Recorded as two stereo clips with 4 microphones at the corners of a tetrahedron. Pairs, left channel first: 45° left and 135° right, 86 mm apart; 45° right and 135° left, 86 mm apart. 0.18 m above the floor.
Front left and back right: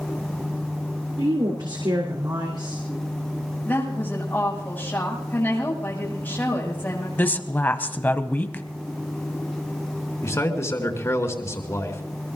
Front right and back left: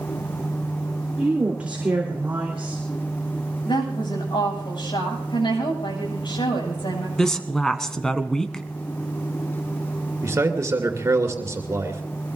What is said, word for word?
You want to scare the mice. That was an awful shock, and I hope I didn't show it as I went. This lasts about a week. You cite this under carelessness of life.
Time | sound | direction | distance
1.2 | a woman speaking | 150° right | 4 m
3.6 | a woman speaking | 25° right | 9.5 m
7.2 | a woman speaking | 25° left | 1.0 m
10.2 | a man speaking | 90° left | 2.5 m